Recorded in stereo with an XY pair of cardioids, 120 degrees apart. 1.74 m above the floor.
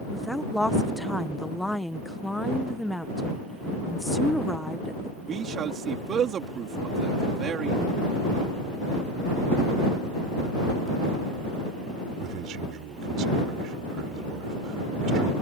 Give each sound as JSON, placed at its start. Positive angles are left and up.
{"t": 0.1, "sound": "a woman speaking", "azimuth_deg": 5}
{"t": 5.3, "sound": "a man speaking", "azimuth_deg": -50}
{"t": 12.2, "sound": "a man speaking", "azimuth_deg": -70}